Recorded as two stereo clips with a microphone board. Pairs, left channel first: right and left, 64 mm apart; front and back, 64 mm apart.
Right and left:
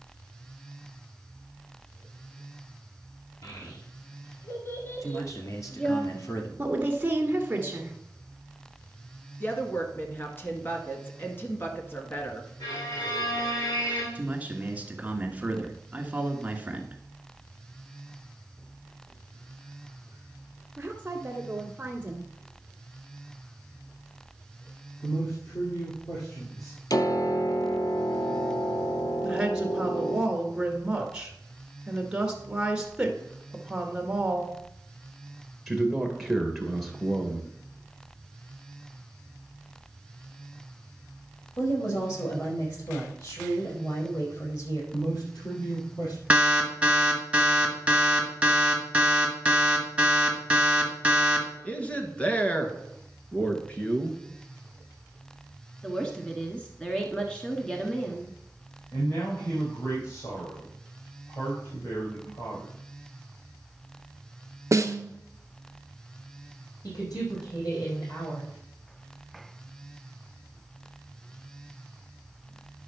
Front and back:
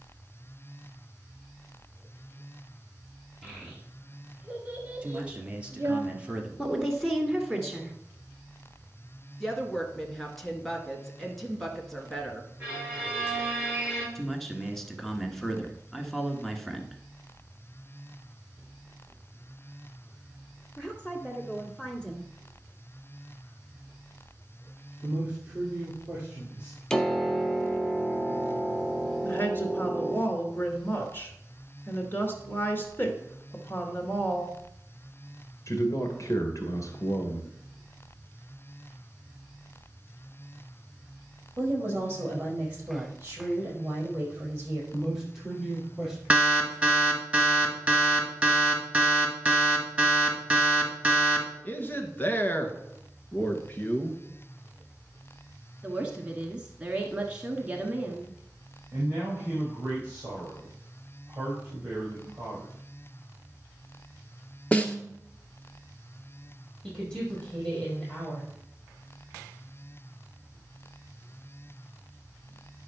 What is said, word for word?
Joe, what would they say in Herefordshire? Perhaps I'd better go and find him. The most trivial questions. The hedge upon the wall grin much, and the dust lies thick upon them all. She did not care to ask why. William was also of unmixed blood, shrewd and wide awake for his years. The most trivial question. Is it there? Roared Pugh. The worst of it is, there ain't much show to get 'em in. And now came a great sorrow, hard to bear than poverty. He could duplicate it in an hour.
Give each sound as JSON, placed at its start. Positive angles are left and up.
{"t": 3.4, "sound": "a child speaking", "azimuth_deg": -95, "distance_m": 1.6}
{"t": 5.0, "sound": "a man speaking", "azimuth_deg": -115, "distance_m": 2.0}
{"t": 6.6, "sound": "a woman speaking", "azimuth_deg": 85, "distance_m": 1.5}
{"t": 9.4, "sound": "a woman speaking", "azimuth_deg": -85, "distance_m": 1.8}
{"t": 12.6, "sound": "a violin", "azimuth_deg": -110, "distance_m": 6.0}
{"t": 14.2, "sound": "a man speaking", "azimuth_deg": 80, "distance_m": 1.3}
{"t": 20.8, "sound": "a woman speaking", "azimuth_deg": 70, "distance_m": 1.8}
{"t": 25.0, "sound": "a man speaking", "azimuth_deg": -115, "distance_m": 3.0}
{"t": 26.9, "sound": "a piano", "azimuth_deg": -80, "distance_m": 0.7}
{"t": 29.2, "sound": "a woman speaking", "azimuth_deg": 20, "distance_m": 1.9}
{"t": 35.7, "sound": "a man speaking", "azimuth_deg": 0, "distance_m": 2.0}
{"t": 41.6, "sound": "a woman speaking", "azimuth_deg": -120, "distance_m": 4.0}
{"t": 44.9, "sound": "a man speaking", "azimuth_deg": -100, "distance_m": 4.0}
{"t": 46.3, "sound": "an alarm", "azimuth_deg": 135, "distance_m": 1.8}
{"t": 51.6, "sound": "a man speaking", "azimuth_deg": -40, "distance_m": 1.4}
{"t": 55.8, "sound": "a woman speaking", "azimuth_deg": -140, "distance_m": 1.1}
{"t": 58.9, "sound": "a man speaking", "azimuth_deg": -120, "distance_m": 5.0}
{"t": 64.7, "sound": "a snare drum", "azimuth_deg": 65, "distance_m": 1.1}
{"t": 66.8, "sound": "a woman speaking", "azimuth_deg": -85, "distance_m": 5.0}